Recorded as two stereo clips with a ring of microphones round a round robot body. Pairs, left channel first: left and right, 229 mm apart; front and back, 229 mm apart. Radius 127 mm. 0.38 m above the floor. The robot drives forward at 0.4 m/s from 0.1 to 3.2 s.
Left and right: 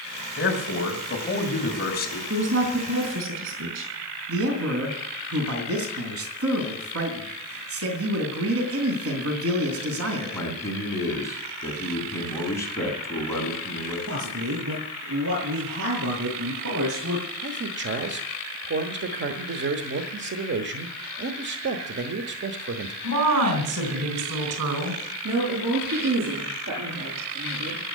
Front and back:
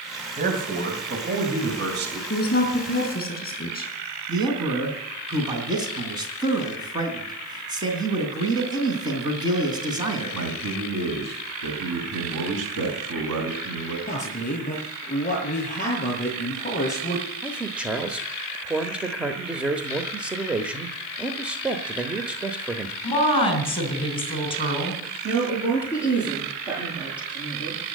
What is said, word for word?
Therefore, the whole university was not prepared for such a speech. The emperor, who by this time was thoroughly frightened, said he would agree to anything Virgilius desired. My opinion is that he would pay more respect to a letter from the West. Possibly, but what we have of it in Horace would... I think, Charles, poor Mister Carton deserves more consideration and respect than you expressed for him. Come on, said the biggest little turtle. No, it won't be easy, but I'm going to need it.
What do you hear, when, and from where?
0.4 s a man speaking: 125° left, 3 m; by 2.2 s 135° left, 3.5 m
2.3 s a woman speaking: 50° right, 6 m
4.3 s a man speaking: 110° right, 3.5 m
10.3 s a man speaking: 170° left, 4 m
14.1 s a man speaking: 55° right, 8.5 m
17.4 s a man speaking: 95° right, 1.1 m
23.0 s a woman speaking: 65° right, 4 m
25.2 s a woman speaking: 95° right, 8 m